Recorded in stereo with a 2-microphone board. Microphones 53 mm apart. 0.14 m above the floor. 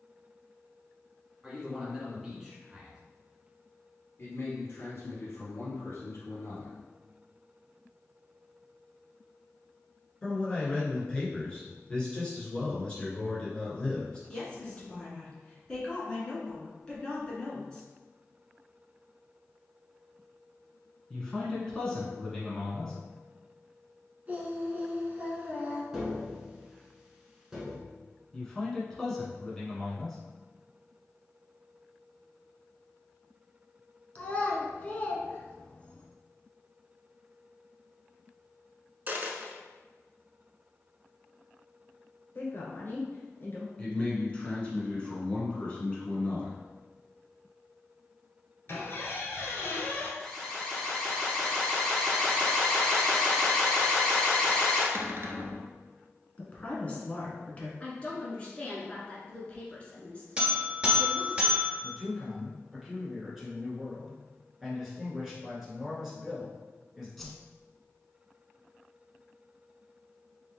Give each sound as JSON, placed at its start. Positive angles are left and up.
{"t": 1.4, "sound": "a man speaking", "side_deg": -5, "distance_m": 1.9}
{"t": 4.2, "sound": "a man speaking", "side_deg": 40, "distance_m": 1.9}
{"t": 10.2, "sound": "a man speaking", "side_deg": 20, "distance_m": 1.7}
{"t": 14.3, "sound": "a woman speaking", "side_deg": 15, "distance_m": 1.9}
{"t": 21.1, "sound": "a man speaking", "side_deg": 10, "distance_m": 1.2}
{"t": 24.3, "sound": "singing", "side_deg": -30, "distance_m": 0.9}
{"t": 25.9, "sound": "tapping", "side_deg": -10, "distance_m": 1.2}
{"t": 28.3, "sound": "a man speaking", "side_deg": 5, "distance_m": 1.2}
{"t": 34.1, "sound": "a child speaking", "side_deg": 30, "distance_m": 0.9}
{"t": 39.1, "sound": "a dropped coin", "side_deg": -35, "distance_m": 0.6}
{"t": 42.4, "sound": "a woman speaking", "side_deg": 45, "distance_m": 1.7}
{"t": 43.8, "sound": "a man speaking", "side_deg": 20, "distance_m": 1.4}
{"t": 48.7, "sound": "a squeak", "side_deg": 45, "distance_m": 1.6}
{"t": 50.2, "sound": "an alarm", "side_deg": 10, "distance_m": 2.0}
{"t": 55.0, "sound": "a cupboard door", "side_deg": -60, "distance_m": 0.7}
{"t": 56.4, "sound": "a woman speaking", "side_deg": 25, "distance_m": 1.2}
{"t": 57.8, "sound": "a woman speaking", "side_deg": 25, "distance_m": 1.6}
{"t": 60.4, "sound": "a buzzer", "side_deg": -20, "distance_m": 1.6}
{"t": 61.8, "sound": "a man speaking", "side_deg": -10, "distance_m": 1.8}
{"t": 67.2, "sound": "a whoosh", "side_deg": 5, "distance_m": 0.7}